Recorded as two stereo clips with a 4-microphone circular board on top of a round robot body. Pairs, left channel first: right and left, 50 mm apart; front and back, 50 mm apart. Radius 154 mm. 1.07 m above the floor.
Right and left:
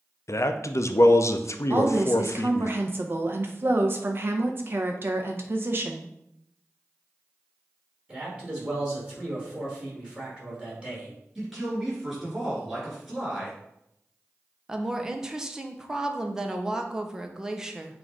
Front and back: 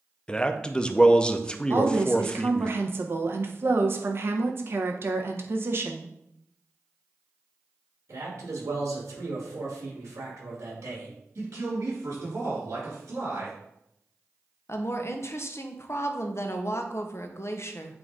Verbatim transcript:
It acted as well as a three All or this four is feet. comprehensible and flows from Hamlet's character and position. It acted as well as a three or four feet refractor of that day. A more interesting problem than a walk over a glacier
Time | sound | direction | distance
0.3 | a man speaking | 75° right | 0.6 m
1.7 | a woman speaking | 135° left | 0.8 m
8.1 | a man speaking | 160° left | 2.5 m
11.3 | a man speaking | 170° left | 3.5 m
14.7 | a woman speaking | 15° left | 0.9 m